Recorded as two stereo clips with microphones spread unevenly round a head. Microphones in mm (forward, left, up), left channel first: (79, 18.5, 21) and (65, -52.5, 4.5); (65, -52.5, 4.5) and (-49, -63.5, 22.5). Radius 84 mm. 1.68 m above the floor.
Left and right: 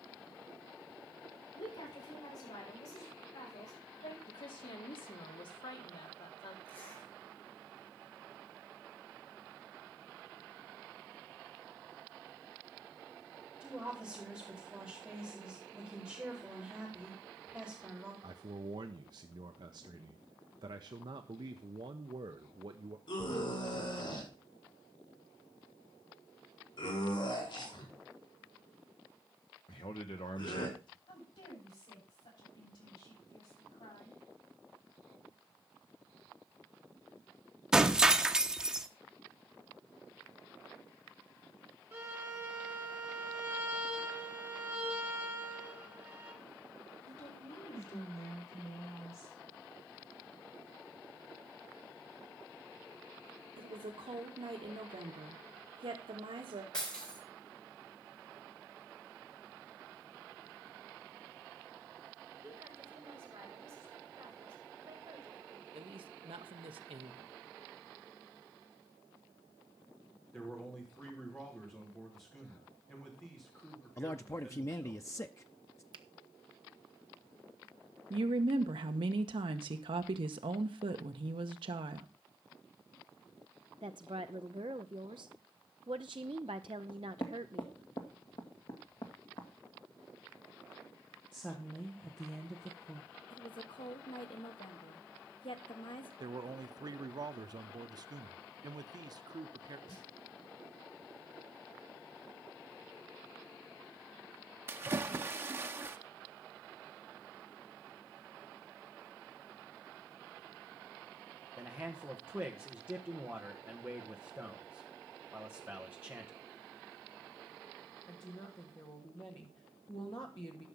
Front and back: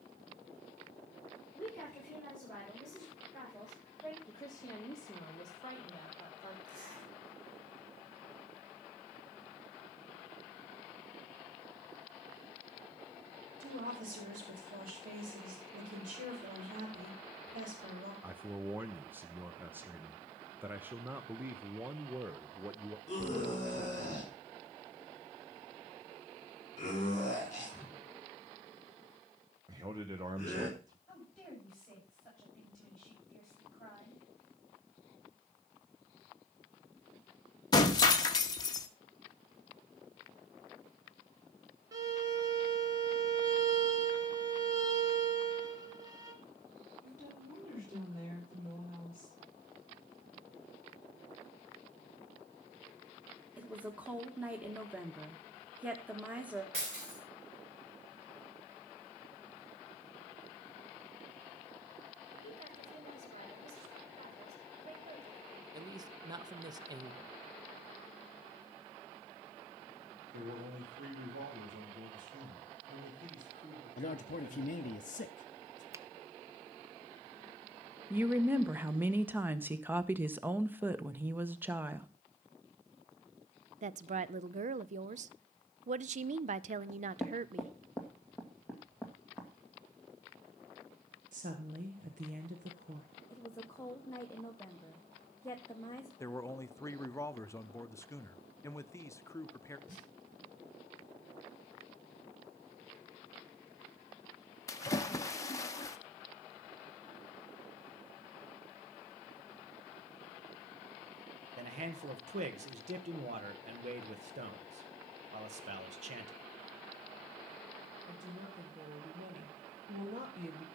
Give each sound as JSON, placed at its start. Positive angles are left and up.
{"t": 1.5, "sound": "a woman speaking", "azimuth_deg": 85, "distance_m": 6.0}
{"t": 4.3, "sound": "a woman speaking", "azimuth_deg": 80, "distance_m": 1.9}
{"t": 6.7, "sound": "a zipper", "azimuth_deg": 125, "distance_m": 5.0}
{"t": 13.6, "sound": "a woman speaking", "azimuth_deg": 175, "distance_m": 4.5}
{"t": 18.2, "sound": "a man speaking", "azimuth_deg": -125, "distance_m": 0.7}
{"t": 23.1, "sound": "a scream", "azimuth_deg": 75, "distance_m": 7.0}
{"t": 29.7, "sound": "a man speaking", "azimuth_deg": 120, "distance_m": 1.1}
{"t": 31.1, "sound": "a woman speaking", "azimuth_deg": 95, "distance_m": 8.5}
{"t": 37.7, "sound": "breaking glass", "azimuth_deg": 0, "distance_m": 1.0}
{"t": 41.9, "sound": "a violin", "azimuth_deg": -170, "distance_m": 1.2}
{"t": 47.0, "sound": "a woman speaking", "azimuth_deg": 110, "distance_m": 7.5}
{"t": 53.6, "sound": "a woman speaking", "azimuth_deg": -100, "distance_m": 1.8}
{"t": 56.7, "sound": "breaking glass", "azimuth_deg": 135, "distance_m": 3.5}
{"t": 62.4, "sound": "a woman speaking", "azimuth_deg": -160, "distance_m": 5.5}
{"t": 65.7, "sound": "a man speaking", "azimuth_deg": -120, "distance_m": 1.1}
{"t": 70.3, "sound": "a man speaking", "azimuth_deg": 155, "distance_m": 4.0}
{"t": 74.0, "sound": "a man speaking", "azimuth_deg": 25, "distance_m": 0.6}
{"t": 75.9, "sound": "a finger snap", "azimuth_deg": -130, "distance_m": 0.6}
{"t": 78.1, "sound": "a woman speaking", "azimuth_deg": -110, "distance_m": 1.0}
{"t": 83.8, "sound": "a woman speaking", "azimuth_deg": -160, "distance_m": 0.5}
{"t": 86.9, "sound": "knocking", "azimuth_deg": 100, "distance_m": 1.7}
{"t": 91.3, "sound": "a woman speaking", "azimuth_deg": 155, "distance_m": 1.4}
{"t": 93.3, "sound": "a woman speaking", "azimuth_deg": 80, "distance_m": 1.2}
{"t": 96.2, "sound": "a man speaking", "azimuth_deg": -65, "distance_m": 0.8}
{"t": 99.9, "sound": "a snare drum", "azimuth_deg": 90, "distance_m": 8.0}
{"t": 104.7, "sound": "a splash", "azimuth_deg": -50, "distance_m": 0.9}
{"t": 111.6, "sound": "a man speaking", "azimuth_deg": 175, "distance_m": 1.2}
{"t": 118.1, "sound": "a woman speaking", "azimuth_deg": 140, "distance_m": 2.0}